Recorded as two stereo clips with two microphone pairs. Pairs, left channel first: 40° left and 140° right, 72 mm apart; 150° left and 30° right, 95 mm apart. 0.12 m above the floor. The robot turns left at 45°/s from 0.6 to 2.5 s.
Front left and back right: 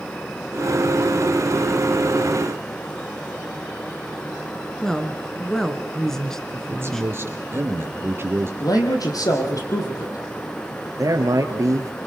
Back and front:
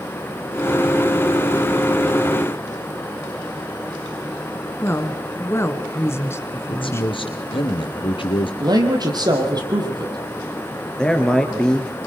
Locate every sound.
4.8 s a woman speaking: 120° left, 1.5 m
6.7 s a man speaking: 170° left, 3.5 m
8.6 s a man speaking: 10° left, 4 m
11.0 s a man speaking: 130° right, 2.5 m